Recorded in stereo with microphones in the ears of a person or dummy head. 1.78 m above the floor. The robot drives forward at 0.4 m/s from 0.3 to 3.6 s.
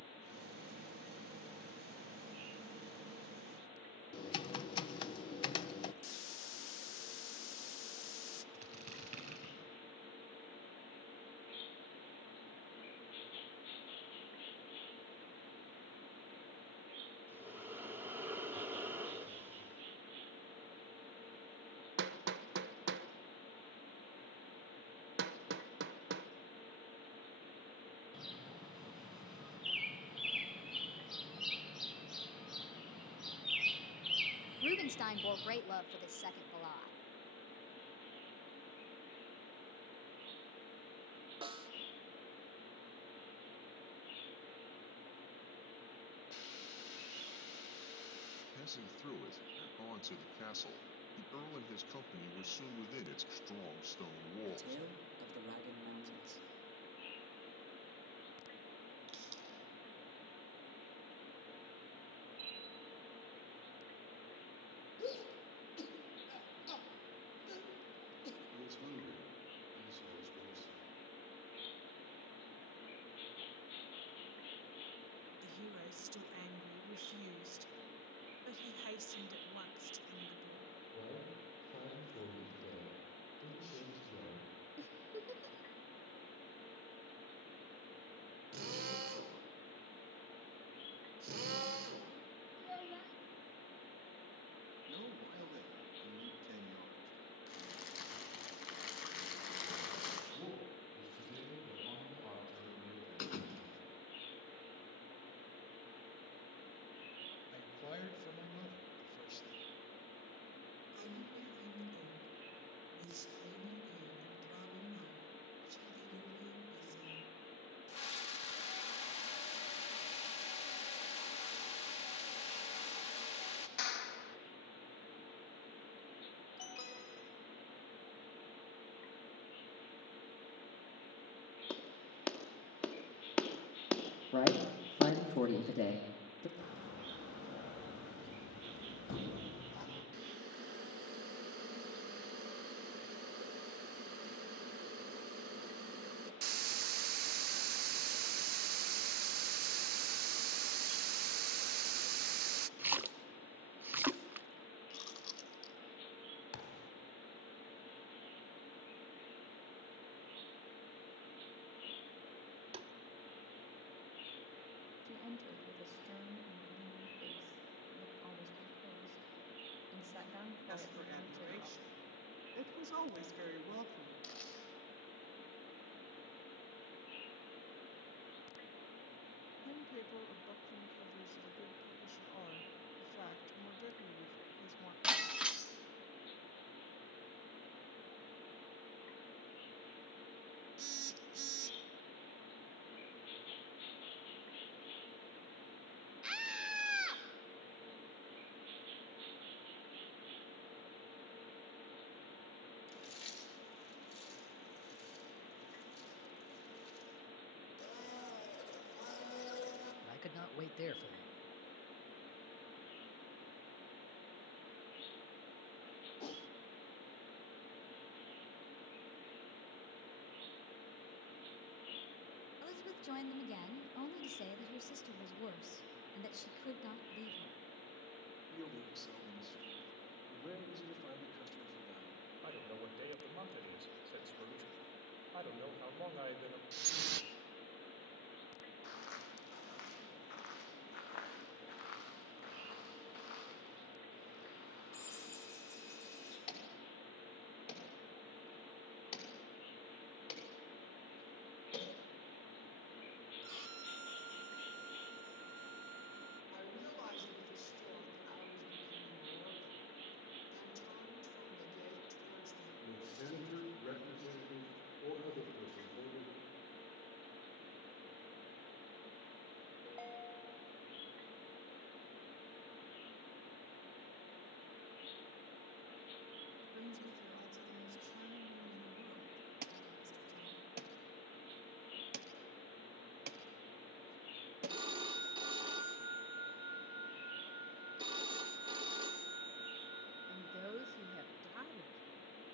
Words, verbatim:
Rubenstein bore great love for this second ballade. Passing through it and on to the castle, the Earl and his company were soon within its strong stone walls. Tale of the Ragged Mountains. It's hungry, and so is Wilson. The hero, still angry, refused, but he hastened at once to Engelborg. Well, time for you today. Good chance to learn. No wild animal can leap ten yards. War is today the final arbiter of real enemy. I inquired for my mother the first thing. Hiding behind the oak, with straining ear and throbbing heart, she eagerly listened. Right, five and forty of a day. The She entered with a stern and gloomy face that looked almost composed, and sat down quietly. As for admiration, it was always very welcome. Plain paper or buckram covers of a good publisher are, in fact, more decorative because more common. I could not wait there for them. Elizabeth joined them again, only to say that her sister was worse, and that she could not leave her. Yielding seldom strength. Where was he to find the custard for that? I don't know what day of the month it is, said Scrooge. I don't know how long I have been a... I realized with the stork I was becoming morbid, and turned from the gate towards the... No senator, representative, or other person holding... It brings with her also the most charming woman in the world, added Mister Temple. And those who have doubted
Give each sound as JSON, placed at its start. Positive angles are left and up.
{"t": 4.1, "sound": "typing on a keyboard", "side_deg": 30, "distance_m": 1.3}
{"t": 6.0, "sound": "a hiss", "side_deg": 80, "distance_m": 1.5}
{"t": 8.5, "sound": "a squeak", "side_deg": -45, "distance_m": 8.5}
{"t": 17.3, "sound": "breathing", "side_deg": -10, "distance_m": 2.5}
{"t": 22.0, "sound": "hammering", "side_deg": -65, "distance_m": 1.2}
{"t": 28.1, "sound": "a bird", "side_deg": -5, "distance_m": 0.8}
{"t": 34.6, "sound": "a woman speaking", "side_deg": 50, "distance_m": 0.9}
{"t": 41.4, "sound": "a snare drum", "side_deg": -30, "distance_m": 1.2}
{"t": 46.3, "sound": "a hiss", "side_deg": 75, "distance_m": 9.0}
{"t": 48.5, "sound": "a man speaking", "side_deg": 20, "distance_m": 1.5}
{"t": 54.5, "sound": "a man speaking", "side_deg": -70, "distance_m": 3.0}
{"t": 59.1, "sound": "a pop", "side_deg": -35, "distance_m": 6.5}
{"t": 62.4, "sound": "a bell", "side_deg": -50, "distance_m": 9.0}
{"t": 65.0, "sound": "a shout", "side_deg": 35, "distance_m": 4.0}
{"t": 68.5, "sound": "a man speaking", "side_deg": -40, "distance_m": 4.5}
{"t": 75.4, "sound": "a woman speaking", "side_deg": -80, "distance_m": 1.6}
{"t": 80.9, "sound": "a man speaking", "side_deg": 35, "distance_m": 7.0}
{"t": 84.8, "sound": "a giggle", "side_deg": -10, "distance_m": 1.2}
{"t": 88.5, "sound": "a drill", "side_deg": -60, "distance_m": 5.0}
{"t": 92.6, "sound": "a child speaking", "side_deg": 5, "distance_m": 1.8}
{"t": 94.9, "sound": "a man speaking", "side_deg": -75, "distance_m": 2.5}
{"t": 97.5, "sound": "crumpling", "side_deg": 60, "distance_m": 6.5}
{"t": 100.3, "sound": "a man speaking", "side_deg": -5, "distance_m": 9.5}
{"t": 103.2, "sound": "a thud", "side_deg": 50, "distance_m": 4.0}
{"t": 107.5, "sound": "a man speaking", "side_deg": 30, "distance_m": 3.0}
{"t": 110.9, "sound": "a woman speaking", "side_deg": -65, "distance_m": 8.0}
{"t": 117.9, "sound": "a scream", "side_deg": 35, "distance_m": 3.0}
{"t": 123.8, "sound": "a clap", "side_deg": 65, "distance_m": 1.9}
{"t": 126.6, "sound": "an alarm", "side_deg": 50, "distance_m": 6.5}
{"t": 131.7, "sound": "a clap", "side_deg": 5, "distance_m": 2.5}
{"t": 134.3, "sound": "a man speaking", "side_deg": 45, "distance_m": 3.5}
{"t": 136.6, "sound": "a door slam", "side_deg": 80, "distance_m": 9.0}
{"t": 140.1, "sound": "boiling", "side_deg": -60, "distance_m": 4.5}
{"t": 146.4, "sound": "a hiss", "side_deg": -60, "distance_m": 0.5}
{"t": 152.8, "sound": "a splash", "side_deg": -10, "distance_m": 0.8}
{"t": 154.9, "sound": "chewing", "side_deg": 30, "distance_m": 2.5}
{"t": 156.5, "sound": "a thud", "side_deg": 70, "distance_m": 4.0}
{"t": 162.7, "sound": "tapping", "side_deg": -35, "distance_m": 0.7}
{"t": 165.1, "sound": "a woman speaking", "side_deg": -15, "distance_m": 3.0}
{"t": 170.7, "sound": "a woman speaking", "side_deg": -80, "distance_m": 3.5}
{"t": 174.2, "sound": "crushing", "side_deg": 5, "distance_m": 8.0}
{"t": 179.6, "sound": "a woman speaking", "side_deg": 40, "distance_m": 1.4}
{"t": 185.0, "sound": "breaking glass", "side_deg": -5, "distance_m": 2.5}
{"t": 190.8, "sound": "a phone buzzing", "side_deg": -75, "distance_m": 0.7}
{"t": 196.2, "sound": "a scream", "side_deg": -5, "distance_m": 3.5}
{"t": 202.9, "sound": "chewing", "side_deg": 35, "distance_m": 5.5}
{"t": 207.8, "sound": "a blender", "side_deg": 65, "distance_m": 4.0}
{"t": 210.0, "sound": "a man speaking", "side_deg": 50, "distance_m": 1.0}
{"t": 216.2, "sound": "a whoosh", "side_deg": 35, "distance_m": 1.1}
{"t": 222.6, "sound": "a woman speaking", "side_deg": 50, "distance_m": 1.9}
{"t": 228.5, "sound": "a man speaking", "side_deg": 0, "distance_m": 4.0}
{"t": 232.4, "sound": "a man speaking", "side_deg": -30, "distance_m": 3.5}
{"t": 236.7, "sound": "dripping", "side_deg": -65, "distance_m": 1.2}
{"t": 238.8, "sound": "footsteps", "side_deg": 70, "distance_m": 6.0}
{"t": 244.9, "sound": "a drill", "side_deg": 15, "distance_m": 6.0}
{"t": 246.5, "sound": "an alarm", "side_deg": 35, "distance_m": 6.5}
{"t": 253.4, "sound": "a violin", "side_deg": -75, "distance_m": 1.0}
{"t": 256.5, "sound": "a woman speaking", "side_deg": 80, "distance_m": 8.5}
{"t": 262.8, "sound": "a man speaking", "side_deg": 60, "distance_m": 6.0}
{"t": 269.9, "sound": "a ringtone", "side_deg": -10, "distance_m": 1.7}
{"t": 276.6, "sound": "a woman speaking", "side_deg": -80, "distance_m": 3.5}
{"t": 279.6, "sound": "an alarm", "side_deg": -55, "distance_m": 1.7}
{"t": 284.7, "sound": "a phone ringing", "side_deg": -30, "distance_m": 2.0}
{"t": 290.3, "sound": "a woman speaking", "side_deg": -15, "distance_m": 1.0}